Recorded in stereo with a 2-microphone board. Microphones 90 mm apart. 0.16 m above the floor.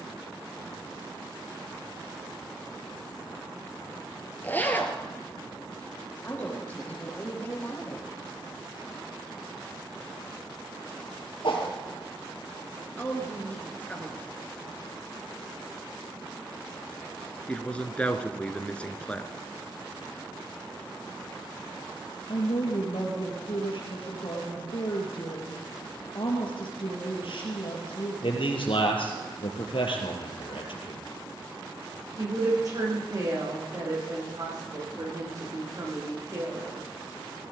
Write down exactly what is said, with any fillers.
It was undoubtedly the missing plant. I know you love the foolishness of God very dearly, almost as dearly as she loves you. In these last, the professional directed him. He would have turned pale had it been possible for him to become a retailer.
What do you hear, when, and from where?
4.4 s a zipper: 20° left (ahead or behind), 2.0 m
6.2 s a woman speaking: 20° left (ahead or behind), 6 m
11.4 s a whoosh: 70° left (ahead or behind), 4.5 m
13.0 s a woman speaking: 15° left (ahead or behind), 2.5 m
17.5 s a man speaking: 15° left (ahead or behind), 1.7 m
22.3 s a woman speaking: 70° left (ahead or behind), 4.5 m
28.2 s a man speaking: 70° left (ahead or behind), 3.5 m
32.2 s a woman speaking: 45° right (ahead or behind), 7.5 m